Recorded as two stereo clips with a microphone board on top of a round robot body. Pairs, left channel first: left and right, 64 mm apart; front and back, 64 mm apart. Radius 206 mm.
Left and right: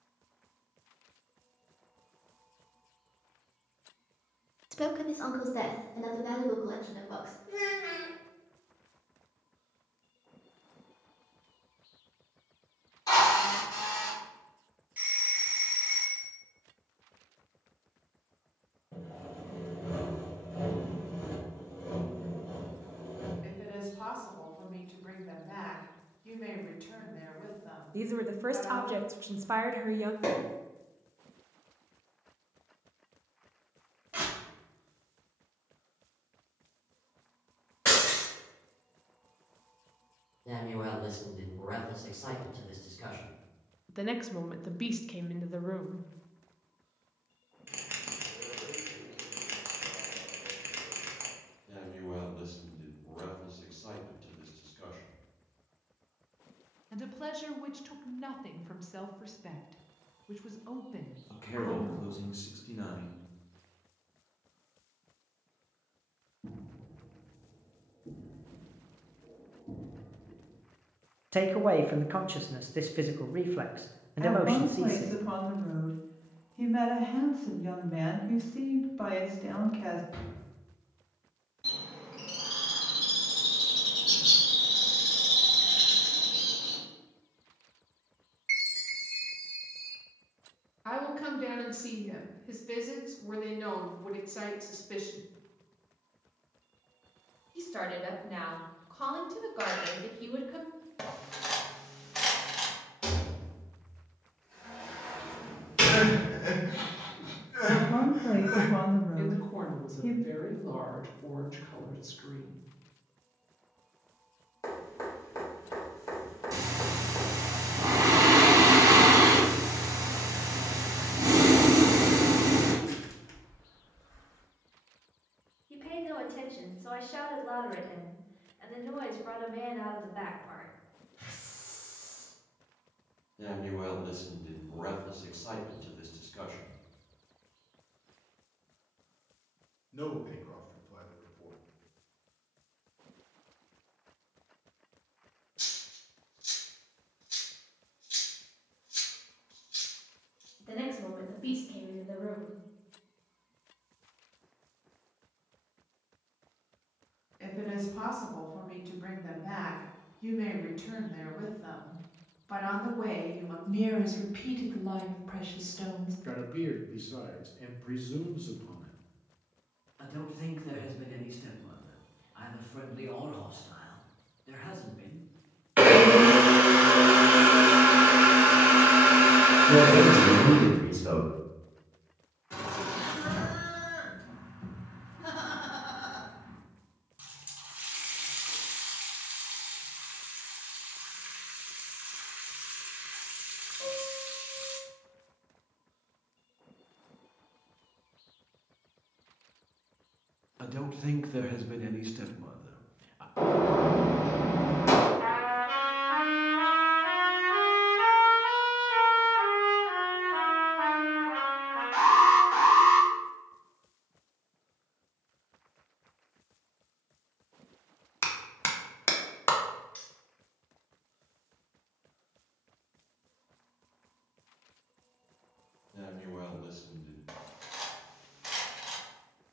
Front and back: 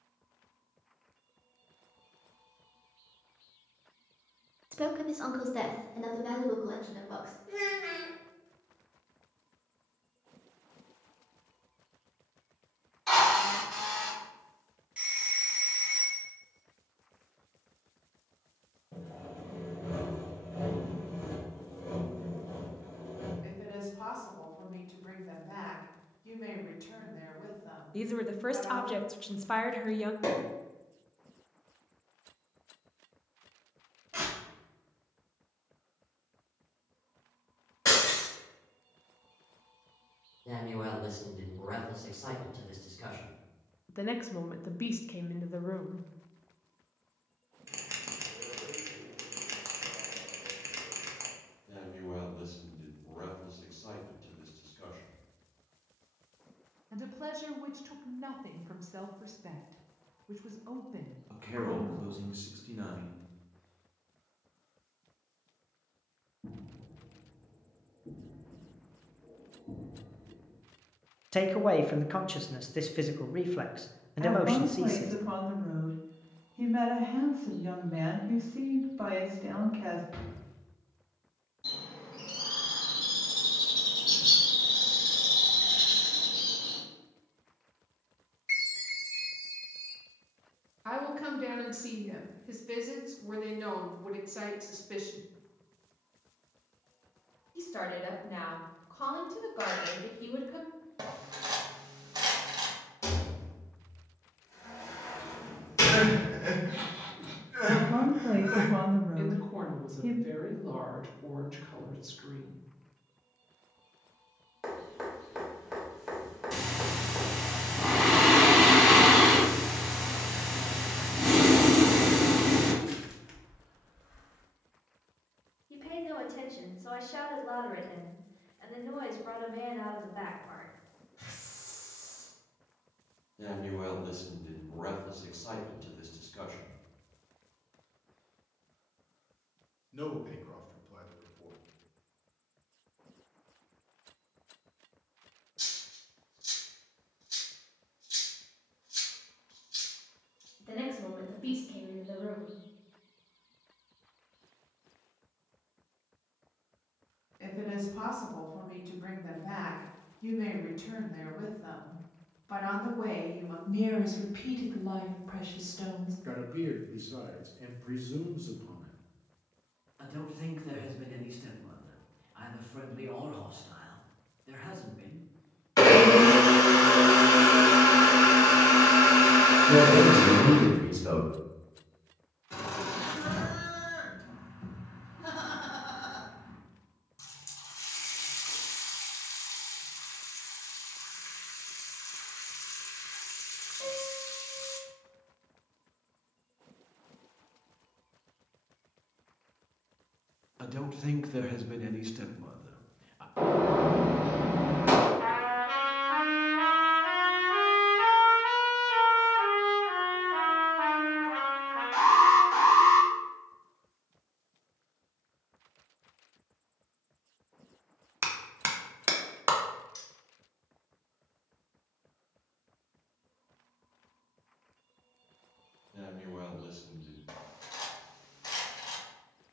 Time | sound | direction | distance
4.7 | a woman speaking | 160° right | 0.6 m
7.5 | a child speaking | 85° left | 1.5 m
13.1 | a drill | 85° left | 1.4 m
15.0 | a doorbell | 130° right | 1.0 m
18.9 | sawing | 35° left | 0.5 m
23.4 | a woman speaking | 25° left | 1.5 m
27.9 | a woman speaking | 80° right | 0.6 m
30.2 | a pop | 40° left | 1.4 m
34.1 | tearing paper | 140° right | 1.2 m
37.9 | breaking glass | 40° left | 1.7 m
40.5 | a man speaking | 40° left | 1.9 m
43.9 | a woman speaking | 10° left | 0.5 m
47.7 | a bell | 140° right | 0.6 m
51.7 | a man speaking | 20° left | 1.5 m
56.9 | a woman speaking | straight behind | 0.6 m
61.3 | a man speaking | 125° left | 0.7 m
66.4 | footsteps | 120° left | 0.9 m
71.3 | a man speaking | 70° right | 0.6 m
74.2 | a woman speaking | 165° left | 1.4 m
80.1 | a drawer | 90° left | 0.6 m
81.6 | a bird | 5° left | 1.2 m
88.5 | a chime | 150° left | 1.7 m
90.8 | a woman speaking | 135° left | 1.1 m
97.5 | a woman speaking | 5° left | 1.4 m
99.6 | a camera shutter | 10° left | 0.7 m
101.0 | cutlery clinking | 175° left | 0.5 m
103.0 | a rattle | 20° left | 1.3 m
105.8 | crying | 110° left | 0.7 m
107.7 | a woman speaking | 125° left | 0.7 m
109.2 | a woman speaking | 95° left | 1.7 m
114.6 | dripping | 95° left | 1.6 m
116.5 | breathing | 90° right | 1.0 m
122.8 | crushing | 100° left | 1.2 m
125.7 | a woman speaking | 30° left | 1.2 m
131.2 | a hiss | 30° left | 1.7 m
133.4 | a man speaking | 45° left | 1.3 m
139.9 | a man speaking | 90° left | 1.4 m
145.6 | a dropped coin | 155° left | 1.5 m
150.6 | a woman speaking | 50° left | 1.5 m
157.4 | a woman speaking | 10° left | 1.9 m
163.7 | a woman speaking | 20° left | 1.8 m
166.2 | a man speaking | 160° left | 1.2 m
170.0 | a man speaking | 135° left | 1.4 m
175.8 | a blender | 25° right | 0.8 m
179.7 | a man speaking | 120° right | 1.1 m
182.5 | laughter | 45° left | 1.9 m
187.2 | a running tap | 25° right | 0.7 m
193.8 | a piano | 75° left | 1.4 m
200.6 | a man speaking | 125° right | 0.7 m
203.4 | a gunshot | 125° left | 1.1 m
205.2 | a trumpet | 150° right | 0.6 m
211.9 | an alarm | 40° left | 1.7 m
218.2 | a clap | 135° left | 0.8 m
219.9 | keys jangling | 25° left | 0.7 m
225.9 | a man speaking | 100° left | 1.4 m
227.3 | cutlery clinking | straight ahead | 0.8 m